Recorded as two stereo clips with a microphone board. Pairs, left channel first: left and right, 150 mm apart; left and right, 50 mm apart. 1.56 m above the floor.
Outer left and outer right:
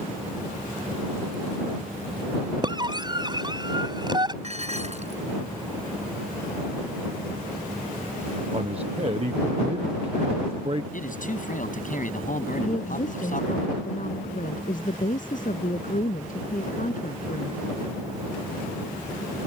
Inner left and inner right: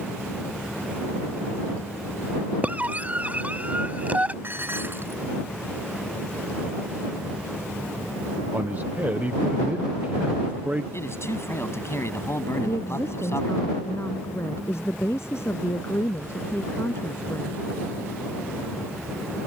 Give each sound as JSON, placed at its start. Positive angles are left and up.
{"t": 2.6, "sound": "a scream", "side_deg": -30}
{"t": 4.4, "sound": "dishes clattering", "side_deg": -50}
{"t": 8.5, "sound": "a man speaking", "side_deg": -40}
{"t": 10.9, "sound": "a man speaking", "side_deg": 60}
{"t": 12.6, "sound": "a woman speaking", "side_deg": 60}